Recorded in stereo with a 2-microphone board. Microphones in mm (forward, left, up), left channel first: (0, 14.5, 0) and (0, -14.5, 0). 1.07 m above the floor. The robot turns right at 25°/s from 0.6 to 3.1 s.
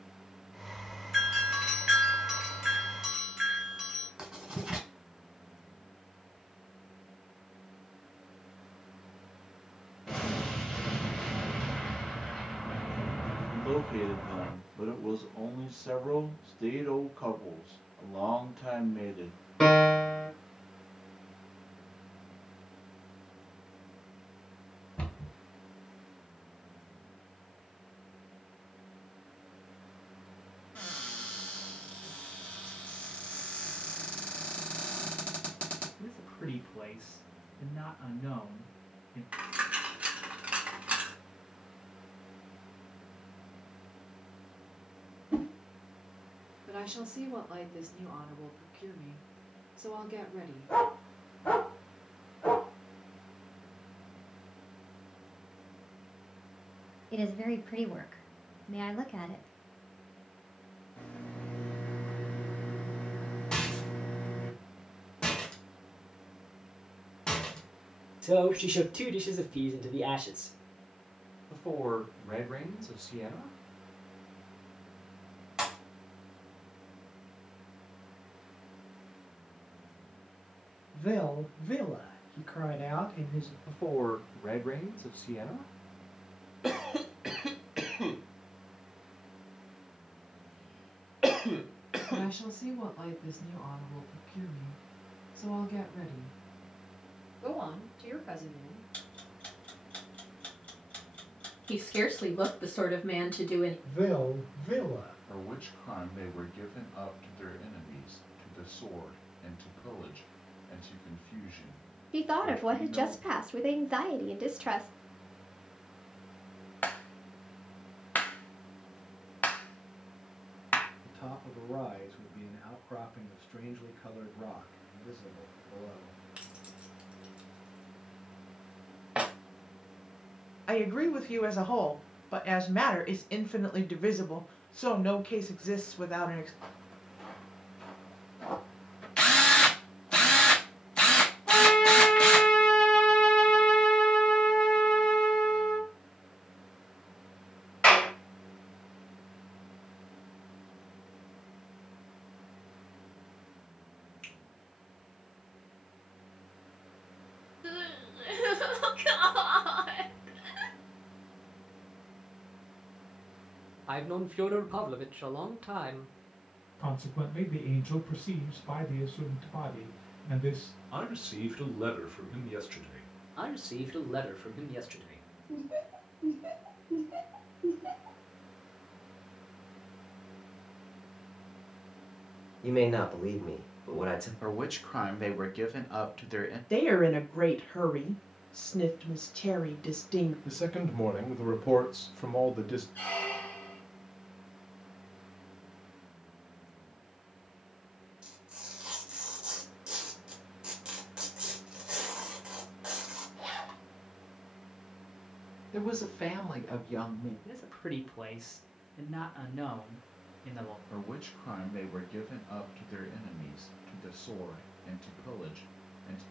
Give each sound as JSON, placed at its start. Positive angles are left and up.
{"t": 1.1, "sound": "a doorbell", "side_deg": -5, "distance_m": 1.0}
{"t": 4.2, "sound": "writing", "side_deg": -20, "distance_m": 1.2}
{"t": 10.1, "sound": "an explosion", "side_deg": 10, "distance_m": 1.0}
{"t": 13.5, "sound": "a man speaking", "side_deg": -15, "distance_m": 0.7}
{"t": 19.6, "sound": "a piano", "side_deg": 20, "distance_m": 1.0}
{"t": 25.0, "sound": "a cupboard door", "side_deg": 45, "distance_m": 1.5}
{"t": 30.8, "sound": "a cupboard door", "side_deg": 60, "distance_m": 1.0}
{"t": 36.0, "sound": "a man speaking", "side_deg": 40, "distance_m": 1.6}
{"t": 39.3, "sound": "a dropped coin", "side_deg": -45, "distance_m": 0.6}
{"t": 45.3, "sound": "a whoosh", "side_deg": -50, "distance_m": 0.8}
{"t": 46.7, "sound": "a woman speaking", "side_deg": -35, "distance_m": 0.7}
{"t": 50.7, "sound": "a dog barking", "side_deg": 55, "distance_m": 1.4}
{"t": 57.1, "sound": "a woman speaking", "side_deg": 30, "distance_m": 0.6}
{"t": 61.0, "sound": "a microwave", "side_deg": 65, "distance_m": 0.8}
{"t": 63.5, "sound": "a rattle", "side_deg": 30, "distance_m": 0.8}
{"t": 68.2, "sound": "a man speaking", "side_deg": -35, "distance_m": 0.9}
{"t": 71.5, "sound": "a man speaking", "side_deg": 10, "distance_m": 1.0}
{"t": 75.6, "sound": "a pop", "side_deg": -20, "distance_m": 0.9}
{"t": 80.9, "sound": "a man speaking", "side_deg": 45, "distance_m": 0.7}
{"t": 83.7, "sound": "a man speaking", "side_deg": 65, "distance_m": 0.5}
{"t": 86.6, "sound": "a cough", "side_deg": -10, "distance_m": 0.6}
{"t": 92.1, "sound": "a woman speaking", "side_deg": 55, "distance_m": 1.4}
{"t": 97.4, "sound": "a woman speaking", "side_deg": -10, "distance_m": 1.0}
{"t": 98.9, "sound": "ticking", "side_deg": 55, "distance_m": 1.4}
{"t": 101.7, "sound": "a woman speaking", "side_deg": 65, "distance_m": 1.2}
{"t": 103.8, "sound": "a man speaking", "side_deg": 50, "distance_m": 1.3}
{"t": 105.3, "sound": "a man speaking", "side_deg": 60, "distance_m": 1.3}
{"t": 112.1, "sound": "a woman speaking", "side_deg": -35, "distance_m": 0.6}
{"t": 116.8, "sound": "a clap", "side_deg": 75, "distance_m": 0.5}
{"t": 121.0, "sound": "a man speaking", "side_deg": 15, "distance_m": 1.2}
{"t": 126.4, "sound": "keys jangling", "side_deg": -40, "distance_m": 1.0}
{"t": 130.7, "sound": "a woman speaking", "side_deg": 35, "distance_m": 0.6}
{"t": 136.6, "sound": "footsteps", "side_deg": -5, "distance_m": 1.3}
{"t": 139.2, "sound": "a drill", "side_deg": 35, "distance_m": 0.8}
{"t": 141.5, "sound": "a trumpet", "side_deg": 25, "distance_m": 0.8}
{"t": 147.8, "sound": "a clap", "side_deg": 40, "distance_m": 1.2}
{"t": 154.2, "sound": "a finger snap", "side_deg": 40, "distance_m": 1.2}
{"t": 157.6, "sound": "crying", "side_deg": -50, "distance_m": 0.5}
{"t": 163.9, "sound": "a man speaking", "side_deg": -55, "distance_m": 0.6}
{"t": 166.8, "sound": "a man speaking", "side_deg": 50, "distance_m": 1.5}
{"t": 170.9, "sound": "a man speaking", "side_deg": -30, "distance_m": 0.9}
{"t": 173.4, "sound": "a man speaking", "side_deg": -25, "distance_m": 0.8}
{"t": 175.5, "sound": "laughter", "side_deg": -70, "distance_m": 0.6}
{"t": 182.6, "sound": "a man speaking", "side_deg": 20, "distance_m": 0.9}
{"t": 184.4, "sound": "a man speaking", "side_deg": 0, "distance_m": 0.6}
{"t": 186.7, "sound": "a woman speaking", "side_deg": 30, "distance_m": 0.7}
{"t": 190.4, "sound": "a man speaking", "side_deg": 5, "distance_m": 0.7}
{"t": 192.9, "sound": "a squeak", "side_deg": 85, "distance_m": 0.6}
{"t": 198.2, "sound": "tearing paper", "side_deg": -30, "distance_m": 1.0}
{"t": 203.4, "sound": "a zipper", "side_deg": -15, "distance_m": 1.0}
{"t": 205.7, "sound": "a woman speaking", "side_deg": 30, "distance_m": 0.9}
{"t": 207.4, "sound": "a man speaking", "side_deg": 5, "distance_m": 0.7}
{"t": 210.9, "sound": "a man speaking", "side_deg": 30, "distance_m": 0.6}